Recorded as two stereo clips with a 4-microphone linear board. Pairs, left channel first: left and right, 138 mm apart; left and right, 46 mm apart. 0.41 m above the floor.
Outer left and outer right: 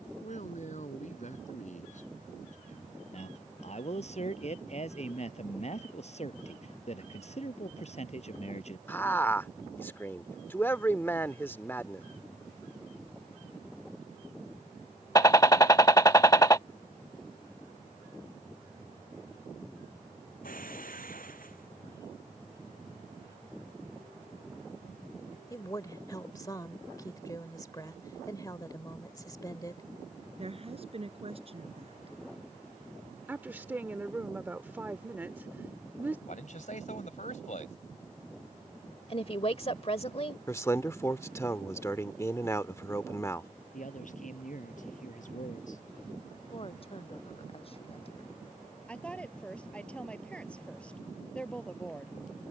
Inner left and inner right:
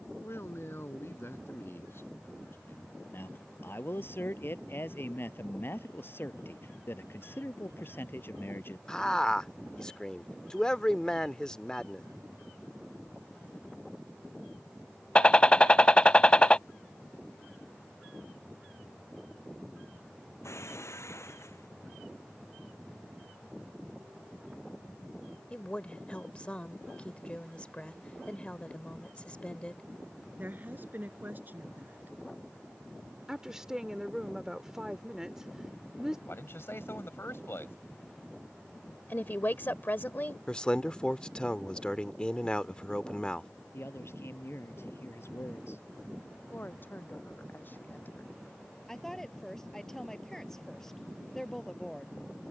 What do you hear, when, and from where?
0.2 s a man speaking: 60° left (ahead or behind)
3.1 s a man speaking: 50° left (ahead or behind)
8.9 s a man speaking: 15° left (ahead or behind)
15.2 s a gunshot: 25° left (ahead or behind)
20.4 s breaking glass: 90° left
25.5 s a woman speaking: 25° left (ahead or behind)
30.4 s a woman speaking: 45° right (ahead or behind)
33.3 s a woman speaking: 15° right (ahead or behind)
36.3 s a man speaking: 65° left (ahead or behind)
39.1 s a woman speaking: 45° left (ahead or behind)
40.5 s a man speaking: 20° left (ahead or behind)
43.7 s a man speaking: 65° left (ahead or behind)
46.5 s a woman speaking: 45° left (ahead or behind)
48.9 s a woman speaking: 10° left (ahead or behind)